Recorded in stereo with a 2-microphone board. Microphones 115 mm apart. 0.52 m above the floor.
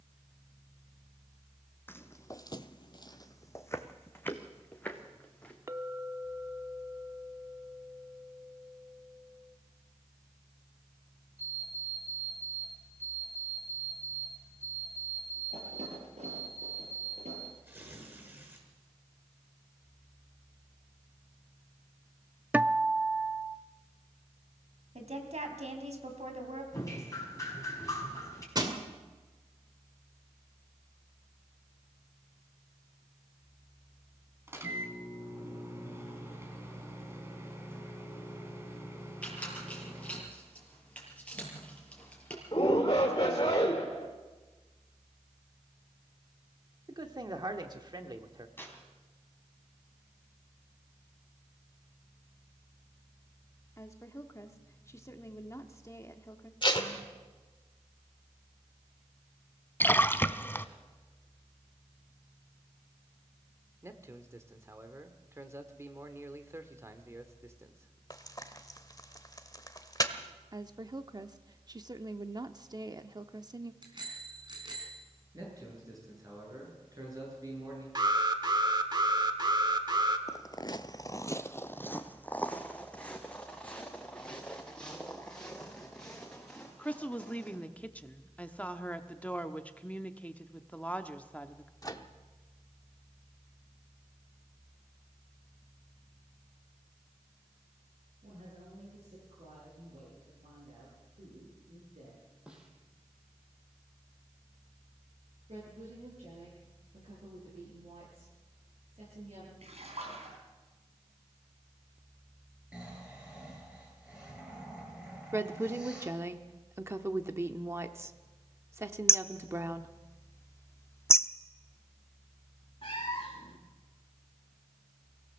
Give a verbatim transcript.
The decked out dandies before the work. It's a good thing the Harlings are friendly with her. As for Hillcrest, she certainly would not stay at Hillcrest. Neptune's distance, however, turns out to be more nearly thirty times the Earth's distance. As for Hillcrest, she certainly would not stay at Hillcrest anyway. Neptune's distance, however, turns out to be more nearly... Crystal was leaving the kitchen. I saw her at the door which communicated with the lodger's side of the... One has only to sit quiet and wait to find out who is dead. Bread pudding with jag, a couple with the beaten whites, set in the oven. Spread the pudding with jelly and cover with the beaten whites. Set in the oven to brown.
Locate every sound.
1.9 s footsteps: 20° left (ahead or behind), 1.1 m; by 5.6 s 10° left (ahead or behind), 3 m
5.7 s a clink: 25° right (ahead or behind), 0.8 m
11.4 s an alarm clock: 75° right (ahead or behind), 8 m
17.6 s tearing paper: 20° right (ahead or behind), 7 m
22.5 s a guitar: 10° right (ahead or behind), 0.5 m
24.9 s a woman speaking: 80° right, 3 m
26.7 s dripping: 30° left (ahead or behind), 5 m
28.6 s crushing: 35° right (ahead or behind), 2.5 m
34.5 s a microwave: 20° right (ahead or behind), 3 m
39.2 s a squeak: 10° left (ahead or behind), 5 m
42.5 s a shout: 45° left (ahead or behind), 1.7 m
46.9 s a man speaking: 35° right (ahead or behind), 1.4 m
48.6 s tearing paper: 20° left (ahead or behind), 3.5 m
53.8 s a woman speaking: 25° left (ahead or behind), 1.3 m
56.6 s tape being pulled: 45° left (ahead or behind), 1.7 m
59.8 s a splash: 20° left (ahead or behind), 0.6 m
63.8 s a man speaking: 25° right (ahead or behind), 1.5 m
68.1 s frying: 35° left (ahead or behind), 1.2 m
70.5 s a woman speaking: 35° right (ahead or behind), 0.8 m
73.8 s a bicycle bell: 40° right (ahead or behind), 4 m
75.3 s a man speaking: 30° right (ahead or behind), 9 m
78.0 s an alarm: 40° right (ahead or behind), 1.3 m
80.3 s footsteps: 30° left (ahead or behind), 0.7 m; by 87.6 s 5° left (ahead or behind), 6.5 m
86.8 s a woman speaking: 15° left (ahead or behind), 0.9 m
91.8 s a microwave: 35° left (ahead or behind), 1.0 m
98.2 s a man speaking: 85° right, 9.5 m
102.5 s a snare drum: 10° right (ahead or behind), 3.5 m
105.5 s a woman speaking: 65° right (ahead or behind), 9 m
109.6 s a splash: 70° right (ahead or behind), 3.5 m
112.7 s snoring: 10° right (ahead or behind), 6 m
115.3 s a woman speaking: 20° right (ahead or behind), 1.0 m
119.1 s hammering: 25° left (ahead or behind), 0.6 m
122.8 s a cat meowing: 50° left (ahead or behind), 4.5 m